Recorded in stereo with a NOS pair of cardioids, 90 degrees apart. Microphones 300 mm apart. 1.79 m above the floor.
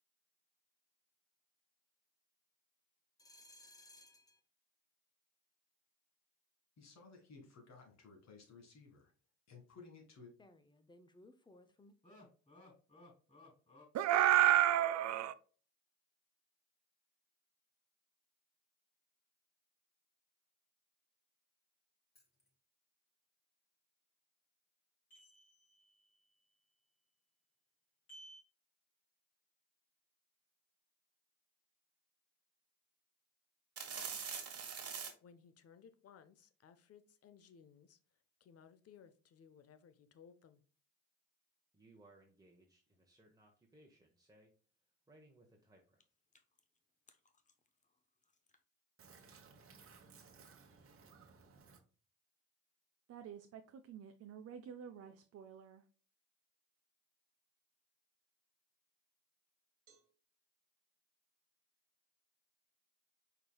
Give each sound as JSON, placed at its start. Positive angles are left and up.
{"t": 3.2, "sound": "a bell", "azimuth_deg": 15, "distance_m": 0.8}
{"t": 6.8, "sound": "a man speaking", "azimuth_deg": 60, "distance_m": 2.0}
{"t": 10.4, "sound": "a woman speaking", "azimuth_deg": 15, "distance_m": 0.7}
{"t": 12.0, "sound": "laughter", "azimuth_deg": 25, "distance_m": 4.0}
{"t": 13.9, "sound": "a scream", "azimuth_deg": -65, "distance_m": 0.5}
{"t": 22.1, "sound": "keys jangling", "azimuth_deg": 35, "distance_m": 3.0}
{"t": 25.1, "sound": "a chime", "azimuth_deg": 50, "distance_m": 3.0}
{"t": 33.8, "sound": "frying", "azimuth_deg": -55, "distance_m": 1.6}
{"t": 35.2, "sound": "a woman speaking", "azimuth_deg": 55, "distance_m": 0.8}
{"t": 41.7, "sound": "a man speaking", "azimuth_deg": -10, "distance_m": 1.0}
{"t": 46.0, "sound": "chewing", "azimuth_deg": 25, "distance_m": 0.7}
{"t": 49.0, "sound": "a bird", "azimuth_deg": -50, "distance_m": 1.1}
{"t": 53.1, "sound": "a woman speaking", "azimuth_deg": -55, "distance_m": 0.6}
{"t": 59.9, "sound": "a cowbell", "azimuth_deg": -50, "distance_m": 1.6}